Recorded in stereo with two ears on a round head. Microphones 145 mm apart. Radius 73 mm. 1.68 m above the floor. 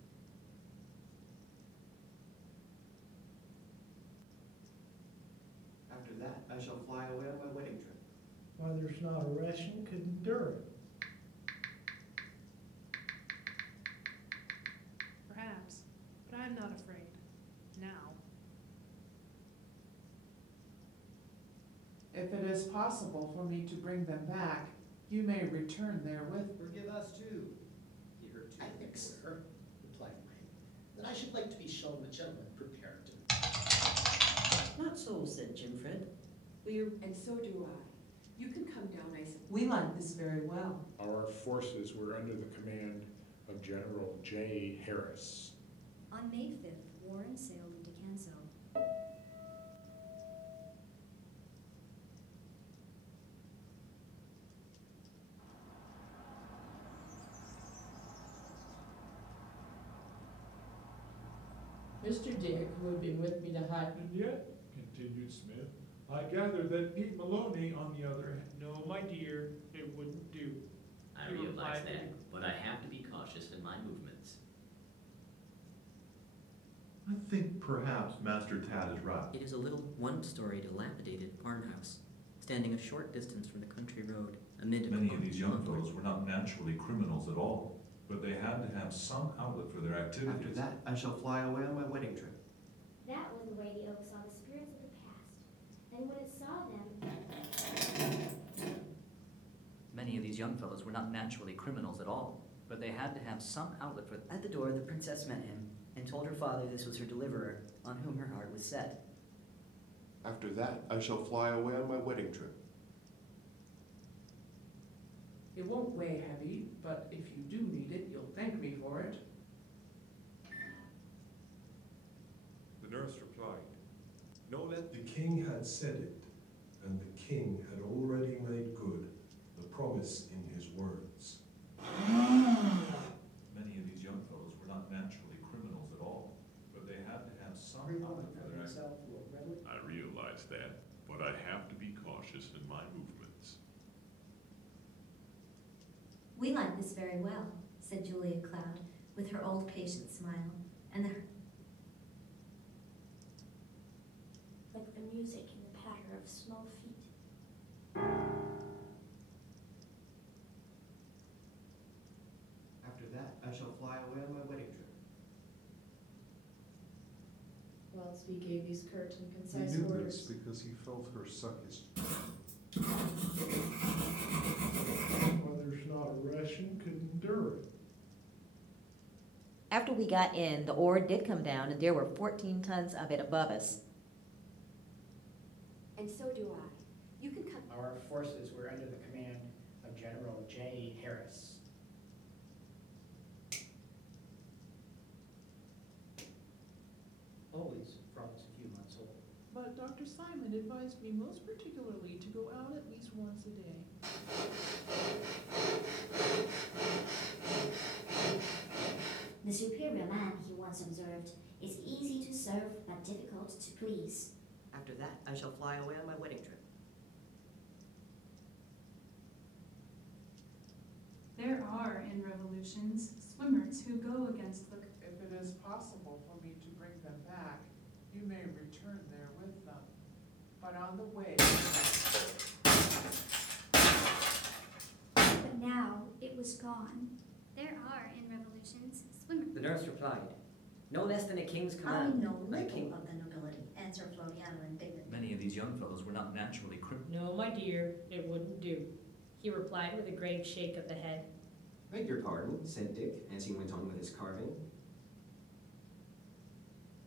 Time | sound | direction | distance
5.9 | a man speaking | 45° right (ahead or behind) | 1.9 m
8.6 | a man speaking | 65° right (ahead or behind) | 1.5 m
11.0 | typing on a keyboard | 55° right (ahead or behind) | 0.6 m
15.3 | a woman speaking | 55° right (ahead or behind) | 0.6 m
22.1 | a woman speaking | 30° right (ahead or behind) | 0.8 m
26.6 | a man speaking | 55° left (ahead or behind) | 1.2 m
28.6 | a man speaking | 65° left (ahead or behind) | 1.6 m
33.3 | typing on a keyboard | 5° left (ahead or behind) | 0.9 m
34.8 | a woman speaking | 40° right (ahead or behind) | 1.1 m
37.0 | a woman speaking | 80° left | 1.8 m
39.5 | a woman speaking | centre (ahead or behind) | 2.5 m
41.0 | a man speaking | 40° left (ahead or behind) | 0.6 m
46.1 | a woman speaking | 65° right (ahead or behind) | 0.8 m
48.8 | a piano | 40° right (ahead or behind) | 0.6 m
55.4 | a bird | 35° left (ahead or behind) | 1.5 m
62.0 | a woman speaking | 30° left (ahead or behind) | 1.9 m
64.0 | a man speaking | 70° right (ahead or behind) | 0.8 m
68.5 | a woman speaking | 5° right (ahead or behind) | 1.1 m
71.2 | a man speaking | 75° right (ahead or behind) | 1.3 m
77.1 | a man speaking | 80° right | 0.9 m
79.3 | a man speaking | 80° left | 0.6 m
84.9 | a man speaking | 50° left (ahead or behind) | 1.2 m
90.3 | a man speaking | centre (ahead or behind) | 1.8 m
93.0 | a woman speaking | 45° left (ahead or behind) | 0.8 m
97.0 | dripping | 5° right (ahead or behind) | 1.9 m
99.9 | a man speaking | 5° left (ahead or behind) | 0.6 m
104.3 | a man speaking | 10° left (ahead or behind) | 0.8 m
110.2 | a man speaking | 30° right (ahead or behind) | 0.7 m
115.6 | a woman speaking | 70° left (ahead or behind) | 1.3 m
120.4 | a microwave | 15° right (ahead or behind) | 3 m
122.8 | a man speaking | 65° right (ahead or behind) | 0.7 m
124.9 | a man speaking | 35° right (ahead or behind) | 2.5 m
131.8 | a blender | 45° right (ahead or behind) | 1.1 m
133.5 | a man speaking | 50° left (ahead or behind) | 1.5 m
137.8 | a man speaking | 5° left (ahead or behind) | 2.5 m
139.7 | a man speaking | 60° right (ahead or behind) | 0.7 m
146.4 | a woman speaking | centre (ahead or behind) | 3 m
154.7 | a woman speaking | 60° left (ahead or behind) | 1.8 m
157.9 | a piano | 70° left (ahead or behind) | 1.6 m
162.8 | a man speaking | 65° right (ahead or behind) | 2.5 m
167.9 | a woman speaking | 40° left (ahead or behind) | 1.8 m
169.5 | a man speaking | centre (ahead or behind) | 0.8 m
172.0 | writing | 55° right (ahead or behind) | 2.5 m
175.4 | a man speaking | 55° left (ahead or behind) | 0.8 m
179.7 | a woman speaking | 5° right (ahead or behind) | 0.5 m
186.0 | a woman speaking | 20° right (ahead or behind) | 0.9 m
187.7 | a man speaking | 5° right (ahead or behind) | 1.8 m
193.5 | a finger snap | 5° right (ahead or behind) | 3 m
197.5 | a man speaking | 65° left (ahead or behind) | 1.4 m
199.5 | a woman speaking | 25° right (ahead or behind) | 0.7 m
204.0 | breathing | 15° right (ahead or behind) | 0.9 m
209.4 | a woman speaking | 45° left (ahead or behind) | 1.3 m
214.7 | a man speaking | 85° right | 0.8 m
221.4 | a woman speaking | 10° right (ahead or behind) | 3 m
225.0 | a woman speaking | 5° right (ahead or behind) | 2 m
231.4 | breaking glass | 30° left (ahead or behind) | 1.2 m
235.4 | a woman speaking | 10° right (ahead or behind) | 0.6 m
237.6 | a woman speaking | 60° right (ahead or behind) | 0.7 m
239.6 | a man speaking | 75° left (ahead or behind) | 1.1 m
241.8 | a woman speaking | 10° right (ahead or behind) | 3 m
245.1 | a man speaking | 50° left (ahead or behind) | 0.7 m
247.1 | a woman speaking | 35° right (ahead or behind) | 0.8 m
251.9 | a man speaking | 5° left (ahead or behind) | 2.5 m